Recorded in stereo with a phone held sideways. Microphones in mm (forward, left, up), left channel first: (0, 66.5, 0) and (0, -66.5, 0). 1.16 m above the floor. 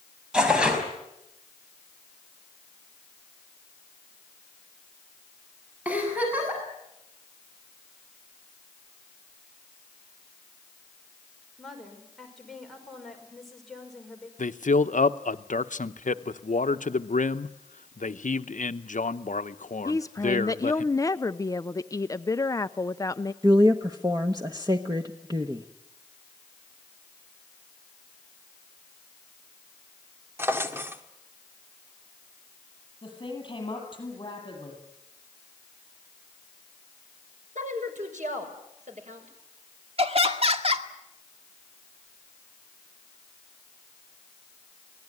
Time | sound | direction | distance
0.3 | tearing paper | 5° right (ahead or behind) | 5 m
5.8 | a giggle | 10° right (ahead or behind) | 8.5 m
11.6 | a woman speaking | centre (ahead or behind) | 5.5 m
14.4 | a man speaking | 70° left (ahead or behind) | 0.9 m
19.9 | a woman speaking | 25° left (ahead or behind) | 0.6 m
23.4 | a woman speaking | 30° right (ahead or behind) | 1.0 m
30.4 | a drawer | 15° right (ahead or behind) | 1.6 m
33.0 | a woman speaking | 40° left (ahead or behind) | 9.5 m
37.5 | a woman speaking | 70° right (ahead or behind) | 5.5 m
40.0 | laughter | 45° right (ahead or behind) | 2 m